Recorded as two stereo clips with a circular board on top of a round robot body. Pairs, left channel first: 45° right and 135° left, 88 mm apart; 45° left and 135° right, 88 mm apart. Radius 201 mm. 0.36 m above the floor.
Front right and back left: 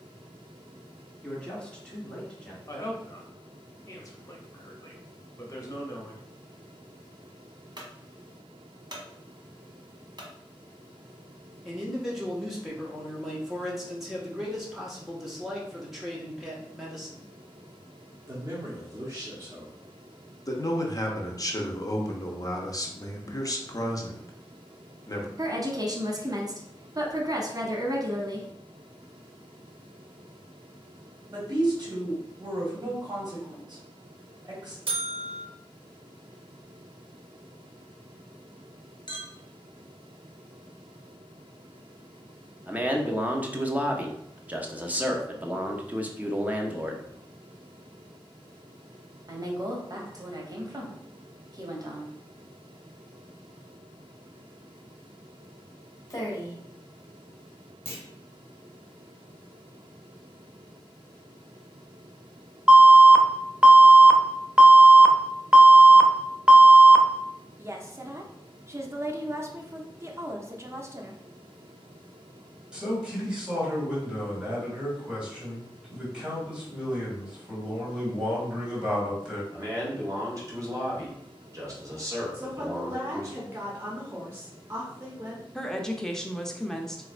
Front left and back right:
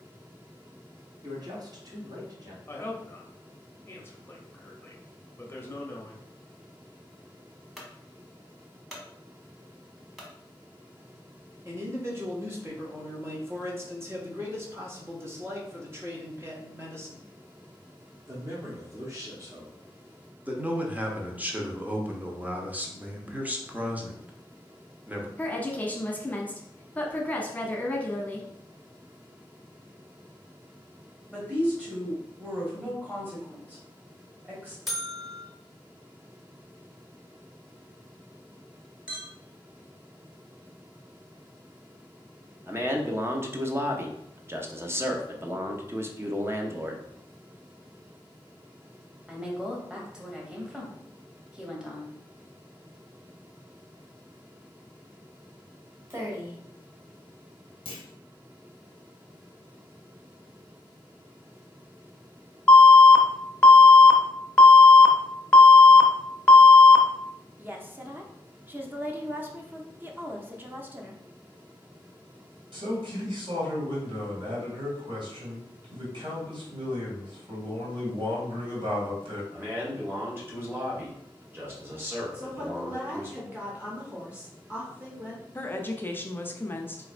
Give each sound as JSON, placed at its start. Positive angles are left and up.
{"t": 1.2, "sound": "a man speaking", "azimuth_deg": -120, "distance_m": 1.7}
{"t": 2.7, "sound": "a woman speaking", "azimuth_deg": -10, "distance_m": 1.0}
{"t": 7.8, "sound": "a clunk", "azimuth_deg": 140, "distance_m": 1.3}
{"t": 11.7, "sound": "a man speaking", "azimuth_deg": -140, "distance_m": 1.5}
{"t": 18.3, "sound": "a man speaking", "azimuth_deg": 180, "distance_m": 1.1}
{"t": 20.4, "sound": "a man speaking", "azimuth_deg": -70, "distance_m": 1.0}
{"t": 25.4, "sound": "a woman speaking", "azimuth_deg": 115, "distance_m": 1.0}
{"t": 31.3, "sound": "a woman speaking", "azimuth_deg": 160, "distance_m": 1.6}
{"t": 34.9, "sound": "a buzzer", "azimuth_deg": 135, "distance_m": 0.7}
{"t": 39.1, "sound": "a clink", "azimuth_deg": -60, "distance_m": 1.1}
{"t": 42.7, "sound": "a man speaking", "azimuth_deg": -170, "distance_m": 0.9}
{"t": 49.3, "sound": "a woman speaking", "azimuth_deg": 145, "distance_m": 1.3}
{"t": 56.1, "sound": "a woman speaking", "azimuth_deg": -85, "distance_m": 1.6}
{"t": 57.9, "sound": "a clunk", "azimuth_deg": 20, "distance_m": 0.8}
{"t": 62.7, "sound": "an alarm", "azimuth_deg": 85, "distance_m": 0.9}
{"t": 67.6, "sound": "a woman speaking", "azimuth_deg": 170, "distance_m": 0.9}
{"t": 72.7, "sound": "a man speaking", "azimuth_deg": -145, "distance_m": 2.0}
{"t": 79.5, "sound": "a man speaking", "azimuth_deg": 170, "distance_m": 1.8}
{"t": 82.3, "sound": "a woman speaking", "azimuth_deg": 170, "distance_m": 1.3}
{"t": 85.5, "sound": "a woman speaking", "azimuth_deg": 30, "distance_m": 0.8}